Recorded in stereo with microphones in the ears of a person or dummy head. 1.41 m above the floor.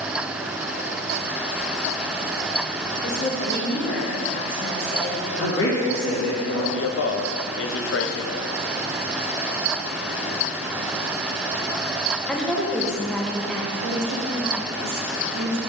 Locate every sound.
3.0 s a woman speaking: 50° left (ahead or behind), 1.0 m
5.4 s a man speaking: 80° left, 2 m
6.7 s a man speaking: 75° left (ahead or behind), 0.6 m
12.3 s a woman speaking: 5° left (ahead or behind), 0.7 m
13.8 s a woman speaking: 85° right, 1.5 m